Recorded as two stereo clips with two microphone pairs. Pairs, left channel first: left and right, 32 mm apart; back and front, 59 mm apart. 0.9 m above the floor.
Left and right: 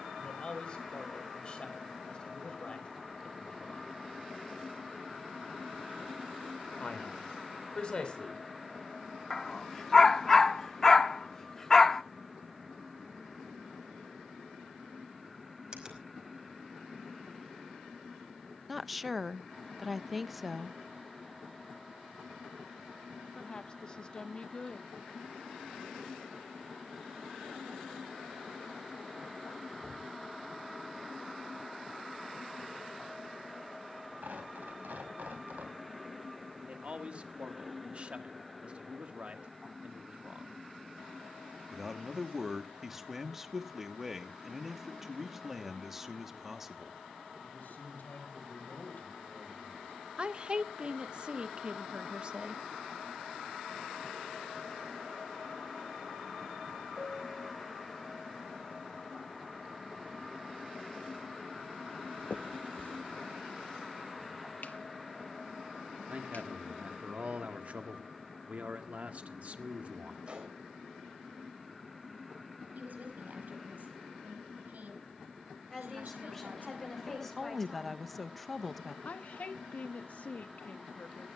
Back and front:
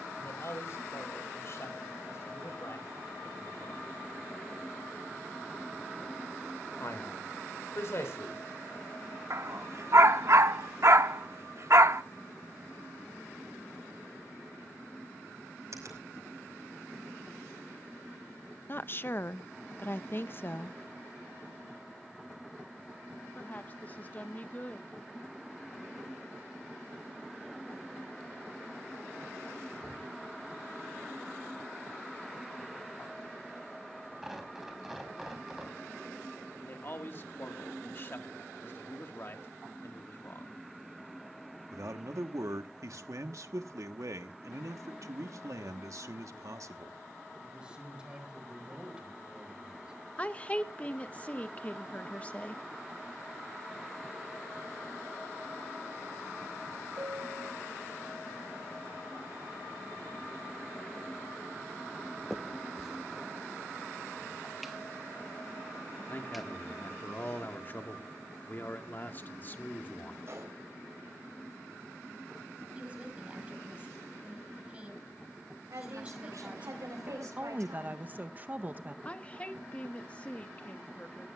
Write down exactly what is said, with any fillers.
and then always support it and shut it with a breath. Finally, precisely. Not sure, but I think so. Perhaps this has done me good. They always quarreled and shouted as to who was right and who was wrong. Without another word, he swam swiftly away in an effort to reach land as soon as possible. It was soon time for remote. I hate being at sea, Katie heard her say. Thank heaven, after all our trouble, we are at last in smooth water. He was with me afterwards, when he became... As the expedition had been a phase. It's only that I was so troubled about the... I hate being at sea, Katie heard her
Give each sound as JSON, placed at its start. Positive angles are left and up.
{"t": 0.2, "sound": "a man speaking", "azimuth_deg": 145, "distance_m": 4.0}
{"t": 6.8, "sound": "a man speaking", "azimuth_deg": 145, "distance_m": 4.0}
{"t": 9.3, "sound": "a dog barking", "azimuth_deg": 15, "distance_m": 0.6}
{"t": 15.7, "sound": "a finger snap", "azimuth_deg": -25, "distance_m": 5.0}
{"t": 18.7, "sound": "a woman speaking", "azimuth_deg": 180, "distance_m": 0.5}
{"t": 23.4, "sound": "a woman speaking", "azimuth_deg": 135, "distance_m": 0.9}
{"t": 29.8, "sound": "knocking", "azimuth_deg": -155, "distance_m": 5.5}
{"t": 34.2, "sound": "tearing paper", "azimuth_deg": -85, "distance_m": 3.5}
{"t": 36.6, "sound": "a man speaking", "azimuth_deg": -135, "distance_m": 1.7}
{"t": 41.7, "sound": "a man speaking", "azimuth_deg": -10, "distance_m": 1.2}
{"t": 47.4, "sound": "a man speaking", "azimuth_deg": 70, "distance_m": 4.5}
{"t": 50.2, "sound": "a woman speaking", "azimuth_deg": -130, "distance_m": 0.9}
{"t": 57.0, "sound": "a piano", "azimuth_deg": 15, "distance_m": 1.4}
{"t": 62.3, "sound": "a finger snap", "azimuth_deg": 90, "distance_m": 1.0}
{"t": 66.1, "sound": "a man speaking", "azimuth_deg": -130, "distance_m": 1.6}
{"t": 70.3, "sound": "a gunshot", "azimuth_deg": -40, "distance_m": 4.5}
{"t": 72.8, "sound": "a woman speaking", "azimuth_deg": -70, "distance_m": 5.0}
{"t": 75.7, "sound": "a woman speaking", "azimuth_deg": 10, "distance_m": 4.0}
{"t": 77.1, "sound": "a woman speaking", "azimuth_deg": 5, "distance_m": 0.7}
{"t": 79.0, "sound": "a woman speaking", "azimuth_deg": 115, "distance_m": 1.3}